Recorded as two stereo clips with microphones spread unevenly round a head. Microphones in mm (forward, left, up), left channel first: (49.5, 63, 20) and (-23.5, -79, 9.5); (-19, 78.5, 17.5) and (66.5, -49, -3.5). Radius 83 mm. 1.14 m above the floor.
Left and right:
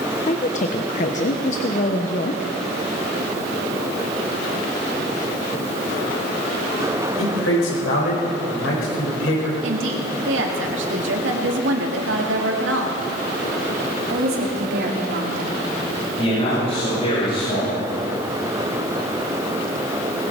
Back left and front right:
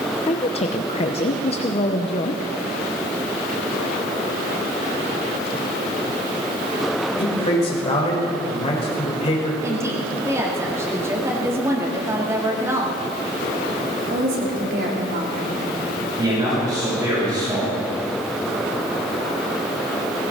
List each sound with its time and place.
0.3 s a woman speaking: 85° left, 0.8 m
7.2 s a man speaking: 70° left, 4 m
9.6 s a woman speaking: 135° right, 1.8 m
14.1 s a woman speaking: 95° right, 3 m
16.2 s a man speaking: 10° left, 6.5 m